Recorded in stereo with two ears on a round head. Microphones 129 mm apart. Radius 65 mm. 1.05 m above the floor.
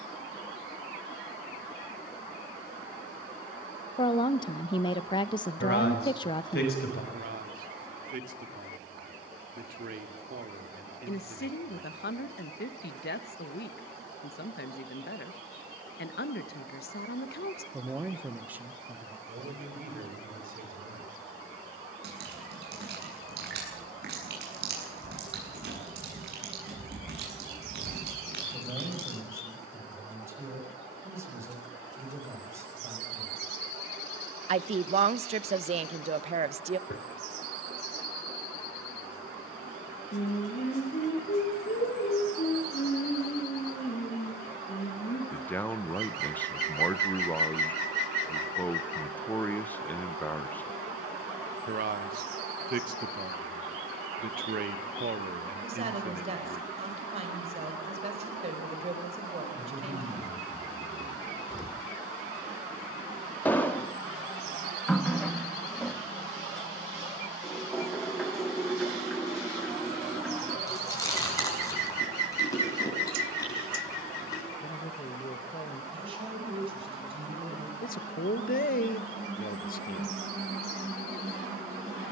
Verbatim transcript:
For a long time, he made a practice of Her drawing a eyes, picture of him. fixed upon her me. eyes, fixed upon me, betrayed horror and In a city with one hundred fifty deaths a week, and sometimes even better, an undertaker sat on the council. For more information about What would you be here with my six brothers? For more information or to volunteer, please visit foodadvice dot org. I feed long strips of zinc into a pair of steel. The downrightness of Marjorie Raleigh was both notorious and embarrassing. Her eyes, fixed upon me, betrayed horror and He sat at his infinite desk, grief. occupying himself as best he could with the dribblings of work which came to him. What other day you are playing? I wish I were interested in you. It's a cold day. Well, the skin.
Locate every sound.
4.0 s a woman speaking: 30° left (ahead or behind), 0.6 m
5.6 s a man speaking: 75° left (ahead or behind), 6 m
7.1 s a man speaking: 60° right (ahead or behind), 2 m
11.1 s a woman speaking: 70° left (ahead or behind), 0.9 m
17.7 s a man speaking: 10° right (ahead or behind), 1.0 m
19.3 s a man speaking: 60° right (ahead or behind), 5.5 m
22.0 s dripping: 75° right (ahead or behind), 8 m
28.5 s a man speaking: 20° right (ahead or behind), 5.5 m
34.5 s a woman speaking: 45° right (ahead or behind), 0.6 m
36.9 s a gunshot: 70° left (ahead or behind), 1.6 m
40.1 s singing: 55° left (ahead or behind), 5.5 m
45.3 s a man speaking: 10° left (ahead or behind), 0.7 m
51.7 s a man speaking: 60° right (ahead or behind), 0.9 m
55.6 s a woman speaking: 40° right (ahead or behind), 4.5 m
59.5 s a man speaking: 40° right (ahead or behind), 9.5 m
61.5 s an explosion: 30° left (ahead or behind), 1.2 m
63.5 s an explosion: 10° left (ahead or behind), 1.1 m
64.9 s a running tap: 5° left (ahead or behind), 0.7 m
70.7 s chewing: 25° left (ahead or behind), 6.5 m
74.6 s a man speaking: 40° left (ahead or behind), 1.4 m
75.9 s a man speaking: 35° right (ahead or behind), 7 m
77.8 s a man speaking: 60° left (ahead or behind), 0.9 m